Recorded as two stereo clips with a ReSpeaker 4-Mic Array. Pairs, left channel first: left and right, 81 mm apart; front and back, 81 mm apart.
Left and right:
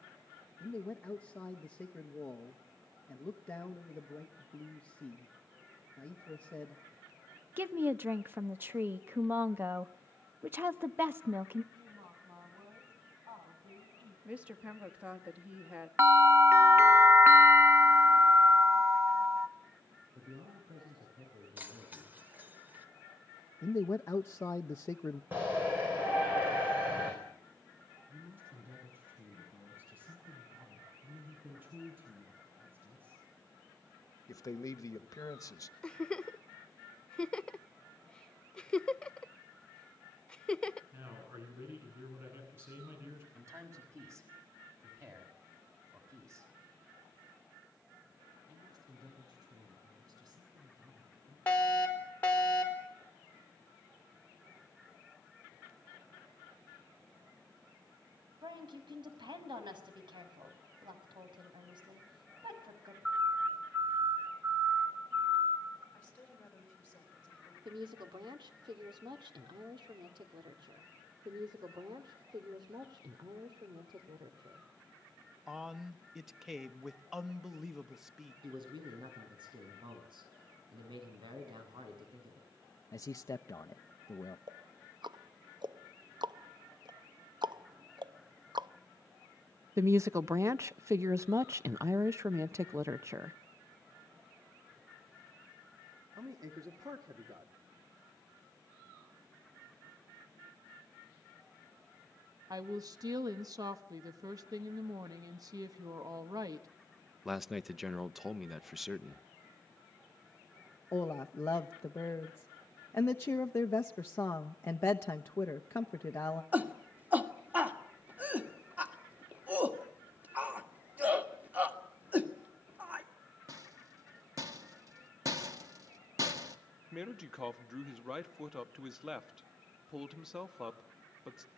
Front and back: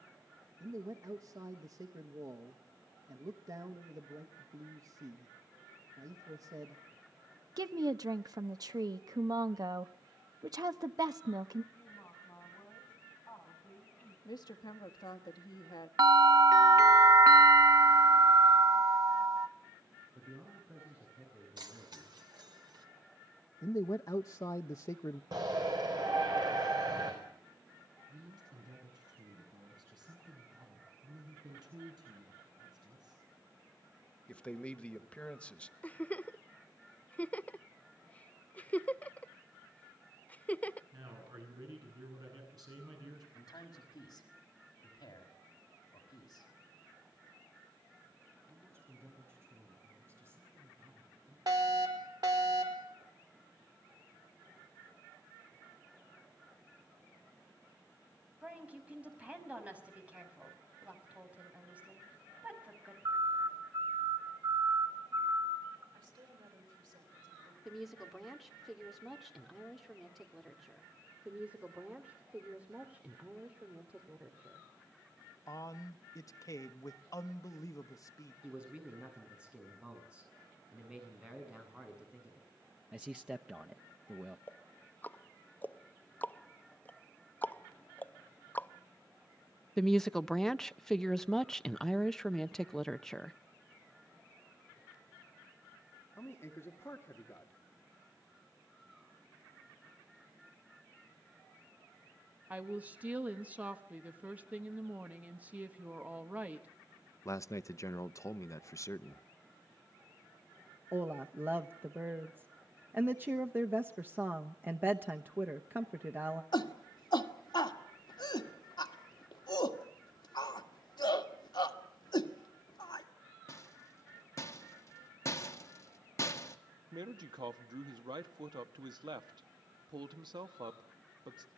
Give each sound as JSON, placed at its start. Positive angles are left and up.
{"t": 0.6, "sound": "a man speaking", "azimuth_deg": 160, "distance_m": 1.4}
{"t": 7.6, "sound": "a woman speaking", "azimuth_deg": -150, "distance_m": 0.9}
{"t": 11.7, "sound": "a woman speaking", "azimuth_deg": -70, "distance_m": 6.5}
{"t": 14.2, "sound": "a woman speaking", "azimuth_deg": -20, "distance_m": 1.6}
{"t": 16.0, "sound": "a bell", "azimuth_deg": -145, "distance_m": 0.7}
{"t": 20.1, "sound": "a man speaking", "azimuth_deg": -110, "distance_m": 9.0}
{"t": 21.6, "sound": "keys jangling", "azimuth_deg": -155, "distance_m": 1.9}
{"t": 23.6, "sound": "a man speaking", "azimuth_deg": 35, "distance_m": 0.5}
{"t": 25.3, "sound": "a shout", "azimuth_deg": -155, "distance_m": 5.0}
{"t": 28.1, "sound": "a woman speaking", "azimuth_deg": -155, "distance_m": 7.0}
{"t": 34.3, "sound": "a man speaking", "azimuth_deg": 70, "distance_m": 1.2}
{"t": 35.8, "sound": "a giggle", "azimuth_deg": 35, "distance_m": 0.6}
{"t": 40.9, "sound": "a man speaking", "azimuth_deg": -150, "distance_m": 9.5}
{"t": 43.3, "sound": "a man speaking", "azimuth_deg": -40, "distance_m": 6.0}
{"t": 48.5, "sound": "a woman speaking", "azimuth_deg": -125, "distance_m": 10.0}
{"t": 51.5, "sound": "a fire alarm", "azimuth_deg": 160, "distance_m": 5.0}
{"t": 58.4, "sound": "a woman speaking", "azimuth_deg": -110, "distance_m": 6.0}
{"t": 63.0, "sound": "a siren", "azimuth_deg": -160, "distance_m": 7.5}
{"t": 65.9, "sound": "a woman speaking", "azimuth_deg": 160, "distance_m": 6.5}
{"t": 67.7, "sound": "a woman speaking", "azimuth_deg": -90, "distance_m": 3.0}
{"t": 71.2, "sound": "a woman speaking", "azimuth_deg": -110, "distance_m": 2.5}
{"t": 75.5, "sound": "a man speaking", "azimuth_deg": -5, "distance_m": 1.2}
{"t": 78.4, "sound": "a man speaking", "azimuth_deg": -105, "distance_m": 7.5}
{"t": 82.9, "sound": "a man speaking", "azimuth_deg": 110, "distance_m": 0.6}
{"t": 84.5, "sound": "ticking", "azimuth_deg": -70, "distance_m": 0.6}
{"t": 89.8, "sound": "a woman speaking", "azimuth_deg": -80, "distance_m": 0.7}
{"t": 96.2, "sound": "a man speaking", "azimuth_deg": -55, "distance_m": 2.5}
{"t": 102.5, "sound": "a woman speaking", "azimuth_deg": -115, "distance_m": 1.3}
{"t": 107.2, "sound": "a man speaking", "azimuth_deg": -5, "distance_m": 0.7}
{"t": 110.9, "sound": "a woman speaking", "azimuth_deg": 130, "distance_m": 0.8}
{"t": 116.5, "sound": "a shout", "azimuth_deg": -20, "distance_m": 1.9}
{"t": 123.5, "sound": "a rattle", "azimuth_deg": -50, "distance_m": 1.7}
{"t": 126.9, "sound": "a man speaking", "azimuth_deg": -170, "distance_m": 1.3}